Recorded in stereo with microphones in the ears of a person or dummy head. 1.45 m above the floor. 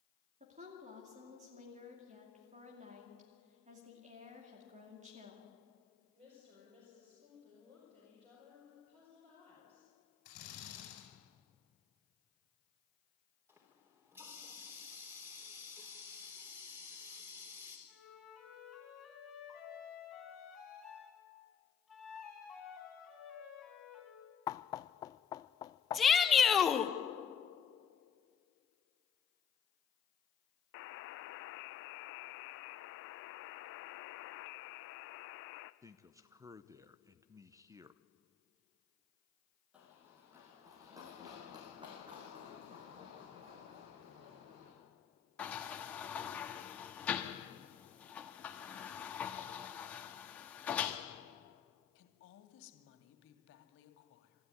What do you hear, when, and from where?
0.4 s a woman speaking: 40° right (ahead or behind), 2.5 m
6.2 s a woman speaking: 30° right (ahead or behind), 5 m
10.2 s a drill: 45° left (ahead or behind), 6.5 m
13.5 s a running tap: 10° right (ahead or behind), 3 m
17.9 s a flute: centre (ahead or behind), 4 m
24.5 s knocking: 25° left (ahead or behind), 0.5 m
25.9 s a shout: 5° left (ahead or behind), 1.2 m
30.7 s a buzzer: 60° left (ahead or behind), 0.6 m
35.8 s a man speaking: 20° right (ahead or behind), 0.6 m
39.7 s running footsteps: 10° right (ahead or behind), 3 m; by 44.7 s 35° right (ahead or behind), 7 m
45.4 s a sliding door: 15° left (ahead or behind), 1.2 m
52.0 s a woman speaking: 75° left (ahead or behind), 2.5 m